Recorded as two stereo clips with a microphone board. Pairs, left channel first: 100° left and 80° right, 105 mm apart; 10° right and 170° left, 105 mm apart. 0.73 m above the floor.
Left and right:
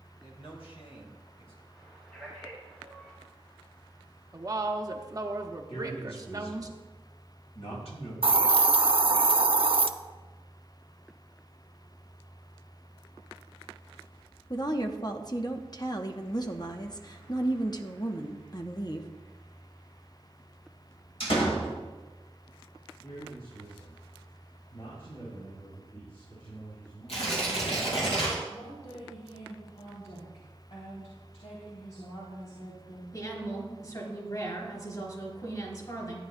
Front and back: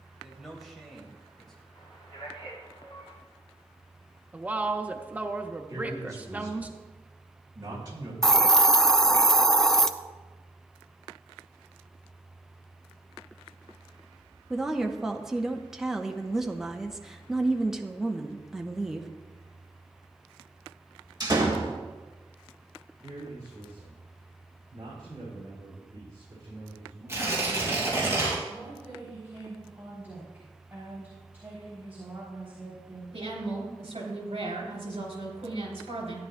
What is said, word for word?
They have no shame. The walls and floors were brick or stones. Not to know. With all your faults, you don't tell even little lies, not even to a woman, I believe. Here is wisdom. Not to know the number of the beast, but to know his mind. One day he came on deck, and taking his marvelous head. The animal is certainly rare, as is also Queen Anne's farthing.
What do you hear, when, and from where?
0.2 s a man speaking: 85° left, 3 m; by 1.6 s 75° left, 3.5 m
1.8 s a man speaking: 30° left, 4.5 m
4.3 s a woman speaking: 115° right, 0.9 m
5.7 s a man speaking: 115° left, 4 m
8.2 s a hiss: 95° right, 0.5 m
14.5 s a woman speaking: 85° left, 0.8 m
21.2 s a door slam: 120° left, 2.0 m
23.0 s a man speaking: 125° left, 5 m
27.1 s tearing paper: 105° left, 4 m
28.5 s a woman speaking: 100° left, 3 m
33.1 s a woman speaking: 150° left, 3.5 m